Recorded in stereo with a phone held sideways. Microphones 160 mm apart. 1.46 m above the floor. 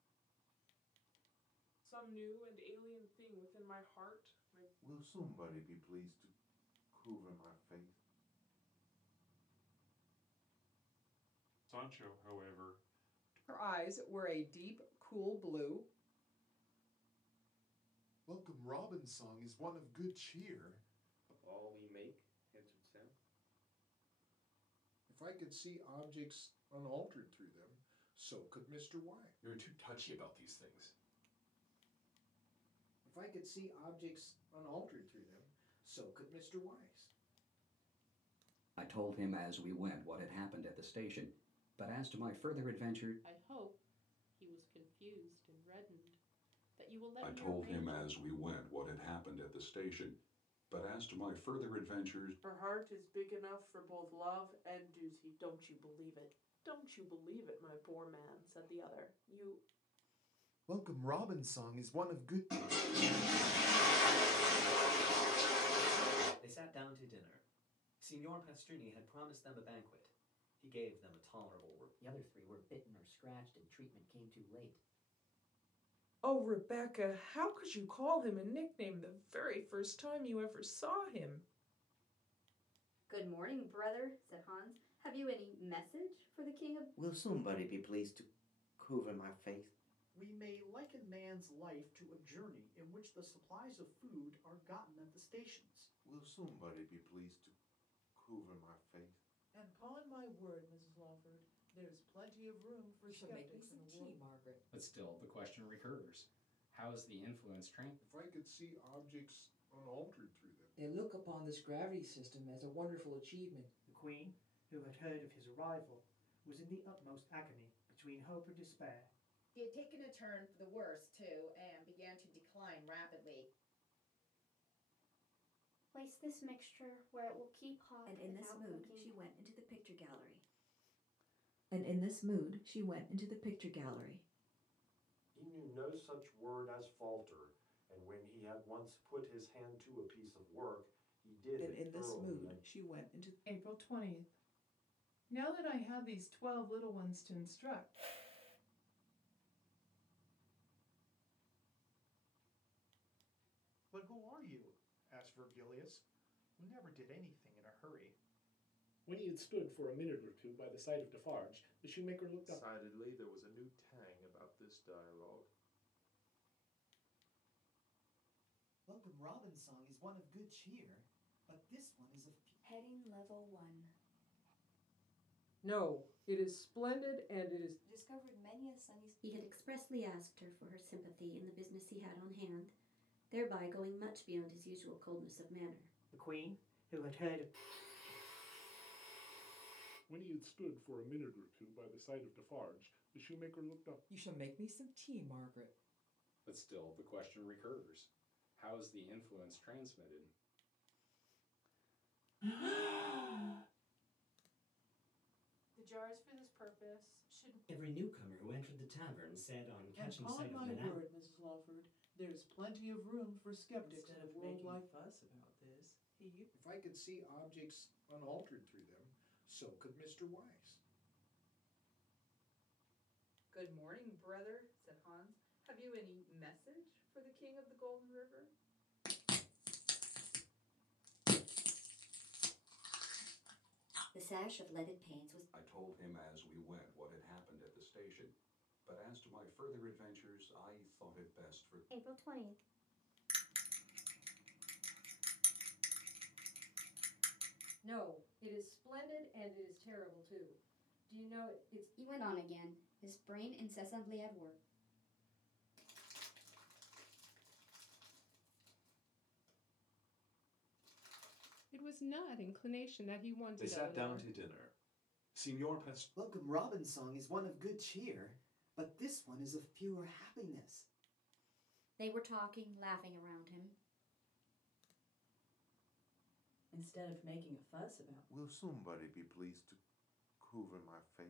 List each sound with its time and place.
1.9 s a woman speaking: 60° left (ahead or behind), 1.5 m; by 4.7 s 5° right (ahead or behind), 1.8 m
4.8 s a man speaking: 15° right (ahead or behind), 0.9 m
11.7 s a man speaking: centre (ahead or behind), 2.5 m
13.5 s a woman speaking: 15° left (ahead or behind), 0.7 m
18.3 s a man speaking: centre (ahead or behind), 1.2 m
21.4 s a man speaking: 80° right, 1.0 m
25.1 s a man speaking: 30° right (ahead or behind), 0.9 m
29.4 s a man speaking: 20° left (ahead or behind), 2.5 m
33.0 s a man speaking: 25° left (ahead or behind), 1.4 m
38.8 s a man speaking: 45° right (ahead or behind), 0.6 m
43.2 s a woman speaking: 45° right (ahead or behind), 0.7 m
47.2 s a man speaking: 35° left (ahead or behind), 1.1 m
52.4 s a woman speaking: 20° right (ahead or behind), 1.5 m
55.4 s a woman speaking: 25° left (ahead or behind), 0.8 m
60.7 s a man speaking: 15° right (ahead or behind), 0.7 m
62.5 s a toilet flushing: 5° right (ahead or behind), 3 m
66.4 s a man speaking: 10° left (ahead or behind), 2.5 m
72.0 s a man speaking: 10° left (ahead or behind), 2 m
76.2 s a woman speaking: 5° right (ahead or behind), 0.8 m
83.1 s a woman speaking: 30° left (ahead or behind), 2.5 m
87.0 s a man speaking: 55° left (ahead or behind), 0.8 m
90.1 s a man speaking: 10° right (ahead or behind), 2 m
96.0 s a man speaking: 40° left (ahead or behind), 1.2 m
99.5 s a woman speaking: 20° left (ahead or behind), 2.5 m
103.1 s a woman speaking: 35° left (ahead or behind), 1.4 m
104.7 s a man speaking: 35° left (ahead or behind), 2.5 m
108.0 s a man speaking: 15° left (ahead or behind), 2 m
110.8 s a woman speaking: 70° right (ahead or behind), 1.0 m
113.9 s a man speaking: 65° left (ahead or behind), 1.4 m
119.5 s a woman speaking: 55° left (ahead or behind), 1.4 m
125.9 s a woman speaking: 20° left (ahead or behind), 2.5 m
128.1 s a woman speaking: 10° right (ahead or behind), 1.3 m
131.7 s a woman speaking: 25° right (ahead or behind), 0.6 m
135.3 s a man speaking: centre (ahead or behind), 2.5 m
141.6 s a woman speaking: 50° left (ahead or behind), 0.8 m
143.5 s a woman speaking: 80° left, 1.2 m
147.9 s a whoosh: 40° right (ahead or behind), 0.6 m
153.9 s a man speaking: 5° left (ahead or behind), 0.9 m
159.1 s a man speaking: 80° left, 0.9 m
162.5 s a man speaking: 20° left (ahead or behind), 0.9 m
168.9 s a man speaking: 45° right (ahead or behind), 1.4 m
172.6 s a woman speaking: 20° left (ahead or behind), 2.0 m
175.6 s a woman speaking: 25° left (ahead or behind), 0.7 m
177.8 s a woman speaking: 30° left (ahead or behind), 2.5 m
179.2 s a woman speaking: 75° right (ahead or behind), 0.8 m
186.1 s a man speaking: 5° left (ahead or behind), 1.4 m
187.5 s a blender: centre (ahead or behind), 1.6 m
190.1 s a man speaking: 10° left (ahead or behind), 0.7 m
194.1 s a woman speaking: 45° right (ahead or behind), 0.8 m
196.5 s a man speaking: 30° left (ahead or behind), 1.9 m
202.4 s a gasp: 25° left (ahead or behind), 1.9 m
205.8 s a woman speaking: centre (ahead or behind), 2.5 m
207.7 s a man speaking: 35° left (ahead or behind), 2.5 m
210.0 s a woman speaking: 30° left (ahead or behind), 1.5 m
213.8 s a woman speaking: 45° left (ahead or behind), 1.8 m
216.5 s a man speaking: 55° left (ahead or behind), 1.0 m
223.5 s a woman speaking: centre (ahead or behind), 2.5 m
229.1 s chewing: 25° left (ahead or behind), 0.7 m
234.1 s a woman speaking: 50° left (ahead or behind), 1.5 m
235.5 s a man speaking: 15° right (ahead or behind), 2.0 m
241.9 s a woman speaking: 15° right (ahead or behind), 0.8 m
243.3 s a bell: 35° right (ahead or behind), 0.6 m
247.8 s a woman speaking: 25° right (ahead or behind), 1.7 m
252.0 s a woman speaking: 55° left (ahead or behind), 1.6 m
255.8 s crumpling: 25° right (ahead or behind), 1.8 m
261.7 s a woman speaking: 50° left (ahead or behind), 0.5 m
263.6 s a man speaking: 40° left (ahead or behind), 1.5 m
266.2 s a man speaking: 20° right (ahead or behind), 1.3 m
272.0 s a woman speaking: 70° right (ahead or behind), 0.8 m
276.7 s a woman speaking: 15° left (ahead or behind), 2.5 m
278.3 s a man speaking: 15° left (ahead or behind), 0.6 m